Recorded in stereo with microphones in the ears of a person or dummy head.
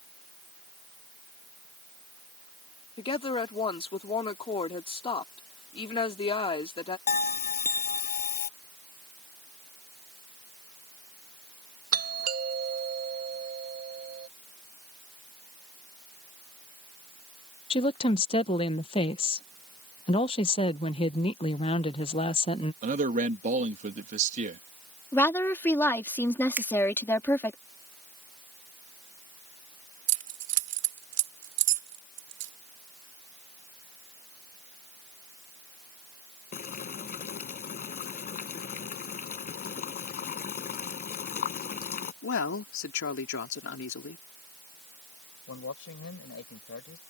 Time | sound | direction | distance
3.0 | a woman speaking | 30° left (ahead or behind) | ?
7.1 | a bell | 50° left (ahead or behind) | ?
11.9 | a doorbell | 50° right (ahead or behind) | ?
17.7 | a woman speaking | 25° left (ahead or behind) | ?
22.8 | a man speaking | 45° right (ahead or behind) | ?
25.1 | a woman speaking | 10° left (ahead or behind) | ?
26.6 | a finger snap | 10° right (ahead or behind) | ?
30.1 | keys jangling | 85° right | ?
36.5 | boiling | 50° left (ahead or behind) | ?
42.2 | a woman speaking | 65° left (ahead or behind) | ?
45.5 | a man speaking | 65° left (ahead or behind) | ?